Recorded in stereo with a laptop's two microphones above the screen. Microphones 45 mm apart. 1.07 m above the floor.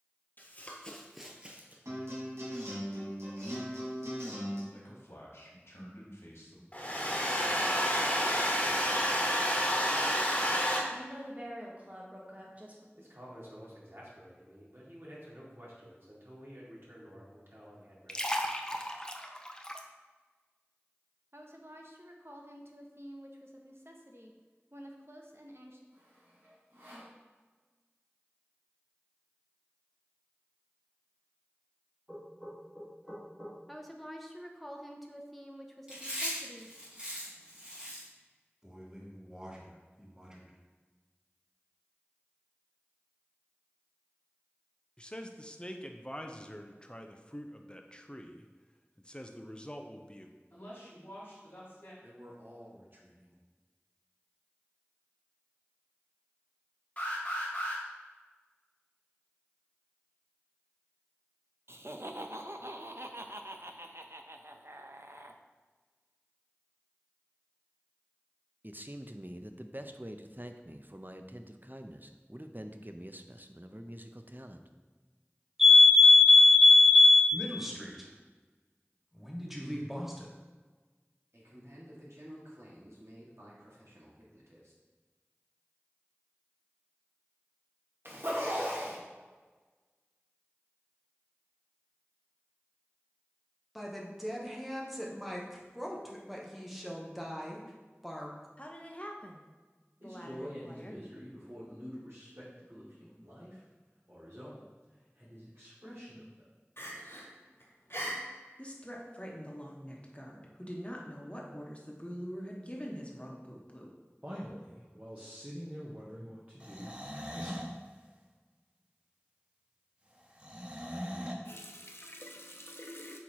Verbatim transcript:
Like a flash, he turned and faced them. I know the burial club broke up just His comments almost exasperated me, but he would answer no questions until we had returned to our hotel and had breakfast. I was obliged to recall him to a theme which was of necessity, one of close and anxious. I was obliged to recall him to a theme which was of necessity. Boiling water, he muttered. She says the snake advises her to try the fruit of that tree and says the result will be... Unless she washed the dust down. They were all retreating. It seemed to me that the best way to thank me for my attentive kindness would have been to give me a specimen of her musical talent. Middle Street. When did you leave Boston? A compend of the general claims made by professional hypnotists. By the dead hands at my throat, but he shall die. Bark. How did it happen? His joy and his misery before the ludicrous spectacle of human life are his own, and his expression of them. This threat frightened the long-necked guard, who did not know what orders the bruleur had given his rug-boot blue. Finally, while sitting there wondering what to do,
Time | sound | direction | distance
0.4 | running footsteps | 45° left (ahead or behind) | 1.4 m
1.9 | a guitar | 75° right (ahead or behind) | 2.5 m
4.7 | a man speaking | 70° left (ahead or behind) | 1.7 m
6.7 | a hair dryer | 30° left (ahead or behind) | 1.0 m
10.9 | a woman speaking | 35° right (ahead or behind) | 1.1 m
13.0 | a man speaking | 55° right (ahead or behind) | 2 m
18.1 | a splash | 15° left (ahead or behind) | 0.6 m
21.3 | a woman speaking | 65° right (ahead or behind) | 0.8 m
25.9 | sawing | 55° right (ahead or behind) | 2 m
32.1 | knocking | 10° right (ahead or behind) | 2.0 m
33.7 | a woman speaking | centre (ahead or behind) | 0.6 m
35.9 | chewing | 20° right (ahead or behind) | 2 m
38.6 | a man speaking | 15° right (ahead or behind) | 2.5 m
45.0 | a man speaking | 20° left (ahead or behind) | 0.6 m
50.5 | a woman speaking | 40° left (ahead or behind) | 3 m
52.0 | a man speaking | 50° right (ahead or behind) | 1.1 m
57.0 | an alarm | 30° left (ahead or behind) | 1.6 m
61.7 | laughter | 65° right (ahead or behind) | 0.6 m
68.6 | a man speaking | 45° right (ahead or behind) | 0.5 m
75.6 | a fire alarm | 5° right (ahead or behind) | 1.2 m
77.3 | a man speaking | 5° right (ahead or behind) | 1.7 m
81.3 | a man speaking | 80° right | 2.0 m
88.0 | a zipper | 60° right (ahead or behind) | 1.5 m
93.8 | a woman speaking | 5° right (ahead or behind) | 0.9 m
98.6 | a woman speaking | 30° left (ahead or behind) | 0.9 m
100.0 | a man speaking | 85° right | 2.5 m
106.8 | crying | 65° left (ahead or behind) | 1.6 m
108.6 | a woman speaking | 25° left (ahead or behind) | 1.2 m
114.2 | a man speaking | 35° right (ahead or behind) | 1.0 m
116.6 | snoring | 25° right (ahead or behind) | 0.8 m
121.5 | a running tap | 65° left (ahead or behind) | 0.6 m